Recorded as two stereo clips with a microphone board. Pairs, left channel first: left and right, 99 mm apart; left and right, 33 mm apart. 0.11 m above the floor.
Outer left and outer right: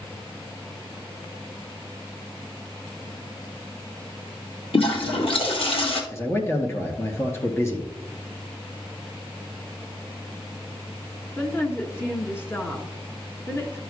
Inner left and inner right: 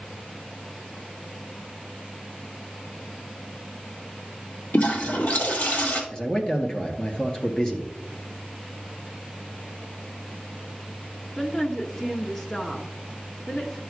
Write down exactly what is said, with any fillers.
As I went down the drive, my thoughts were busy. Sometimes it seemed to stop. Then it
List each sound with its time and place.
4.7 s a toilet flushing: 65° left (ahead or behind), 2 m
6.1 s a man speaking: 25° left (ahead or behind), 1.7 m
11.4 s a woman speaking: 20° left (ahead or behind), 1.5 m